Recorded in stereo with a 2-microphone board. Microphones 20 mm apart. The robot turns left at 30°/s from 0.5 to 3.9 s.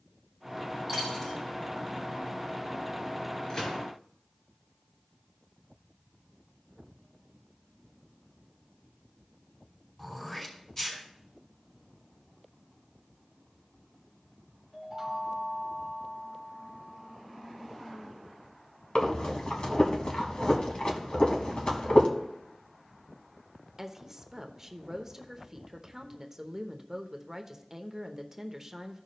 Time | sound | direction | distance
0.9 | a dropped coin | 5° right (ahead or behind) | 4.5 m
3.5 | a gunshot | 35° left (ahead or behind) | 5 m
10.0 | throat clearing | 25° left (ahead or behind) | 4 m
14.7 | a chime | 10° right (ahead or behind) | 1.5 m
18.9 | breathing | 50° left (ahead or behind) | 1.3 m
23.8 | a woman speaking | 25° right (ahead or behind) | 0.8 m